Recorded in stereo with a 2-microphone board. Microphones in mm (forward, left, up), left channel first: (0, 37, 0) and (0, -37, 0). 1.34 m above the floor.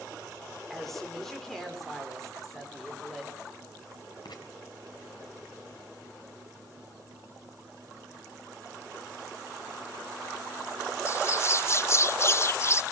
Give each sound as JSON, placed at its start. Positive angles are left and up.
{"t": 0.7, "sound": "a woman speaking", "side_deg": 5, "distance_m": 5.5}
{"t": 4.2, "sound": "writing", "side_deg": 75, "distance_m": 3.5}
{"t": 11.1, "sound": "a bird", "side_deg": 40, "distance_m": 0.7}